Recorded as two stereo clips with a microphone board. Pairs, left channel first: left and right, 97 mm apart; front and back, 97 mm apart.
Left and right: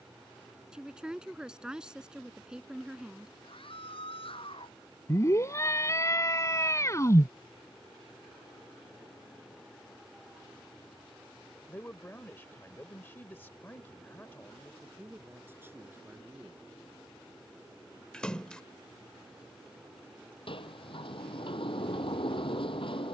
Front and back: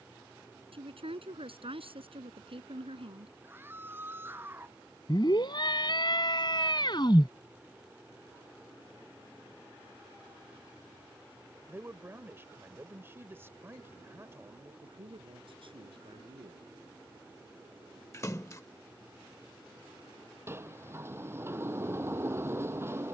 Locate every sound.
0.7 s a woman speaking: 170° right
3.4 s a scream: 115° left
5.1 s a scream: 35° left
11.7 s a man speaking: 140° left
14.8 s a man speaking: 155° right
18.1 s a splash: 15° left
20.5 s a sliding door: 115° left